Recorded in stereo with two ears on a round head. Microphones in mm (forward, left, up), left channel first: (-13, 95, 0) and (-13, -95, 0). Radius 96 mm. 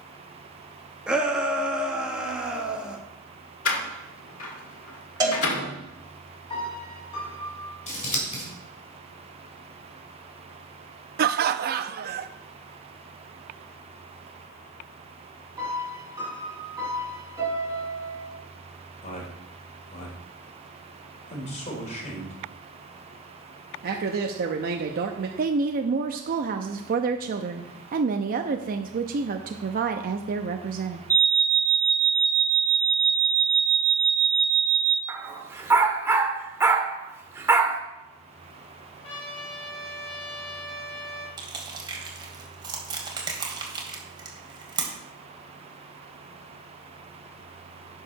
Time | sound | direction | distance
1.1 | a shout | 5° right (ahead or behind) | 1.3 m
3.6 | a door slam | 75° left (ahead or behind) | 1.7 m
5.2 | a cowbell | 20° right (ahead or behind) | 4.5 m
6.5 | a piano | 25° left (ahead or behind) | 3 m
7.9 | scissors | 35° left (ahead or behind) | 4 m
11.2 | laughter | 45° right (ahead or behind) | 0.6 m
15.6 | a piano | 15° right (ahead or behind) | 5.5 m
19.0 | a man speaking | 35° left (ahead or behind) | 3 m
23.8 | a man speaking | 50° right (ahead or behind) | 0.7 m
25.4 | a woman speaking | 40° right (ahead or behind) | 0.6 m
31.1 | an alarm | 10° left (ahead or behind) | 2.5 m
35.1 | a dog barking | 10° right (ahead or behind) | 0.9 m
39.0 | a trumpet | 30° left (ahead or behind) | 4 m
41.4 | crushing | 20° right (ahead or behind) | 2 m